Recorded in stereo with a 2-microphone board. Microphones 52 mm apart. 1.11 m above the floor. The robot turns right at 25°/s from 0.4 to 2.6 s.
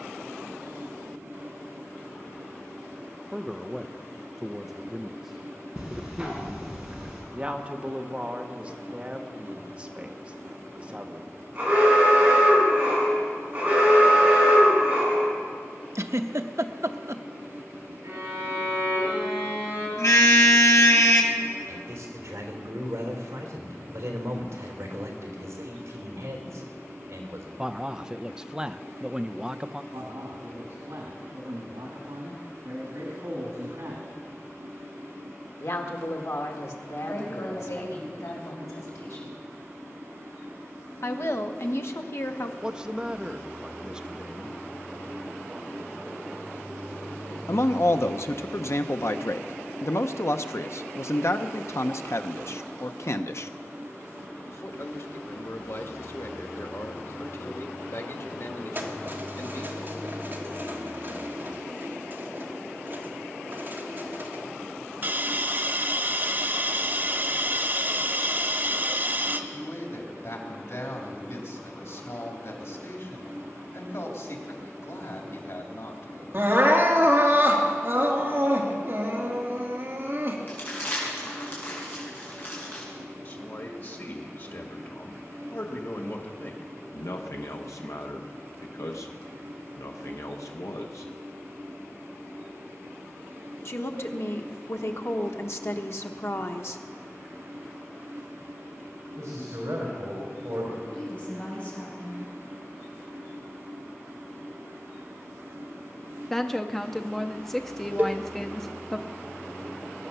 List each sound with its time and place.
3.3 s a man speaking: 5° right (ahead or behind), 0.7 m
5.8 s ticking: 15° right (ahead or behind), 4.5 m
7.3 s a woman speaking: 25° right (ahead or behind), 1.2 m
11.6 s an alarm: 25° right (ahead or behind), 8.5 m
15.9 s a giggle: 65° right (ahead or behind), 0.6 m
18.0 s a violin: 70° right (ahead or behind), 7.5 m
20.0 s a car horn: 75° left (ahead or behind), 2 m
21.7 s a man speaking: 65° right (ahead or behind), 3.5 m
27.6 s a man speaking: 15° right (ahead or behind), 0.5 m
29.9 s a man speaking: 80° right, 2 m
35.6 s a woman speaking: 70° left (ahead or behind), 1.9 m
37.0 s a woman speaking: 80° left, 6 m
41.0 s a woman speaking: 55° left (ahead or behind), 1.1 m
42.6 s a man speaking: 15° right (ahead or behind), 0.7 m
47.5 s a man speaking: 60° left (ahead or behind), 0.8 m
54.5 s a man speaking: 60° left (ahead or behind), 1.3 m
58.8 s keys jangling: 40° right (ahead or behind), 1.7 m
65.0 s a hiss: 40° right (ahead or behind), 1.1 m
69.5 s a man speaking: 65° left (ahead or behind), 3 m
76.3 s crying: 45° right (ahead or behind), 2 m
80.5 s crumpling: 40° left (ahead or behind), 6.5 m
83.2 s a man speaking: 60° left (ahead or behind), 1.8 m
86.9 s a man speaking: 75° left (ahead or behind), 0.9 m
93.7 s a woman speaking: 55° left (ahead or behind), 1.1 m
99.2 s a man speaking: 75° right (ahead or behind), 3 m
100.9 s a woman speaking: 25° left (ahead or behind), 7 m
106.3 s a woman speaking: 10° left (ahead or behind), 0.6 m
108.0 s a cowbell: 35° right (ahead or behind), 0.7 m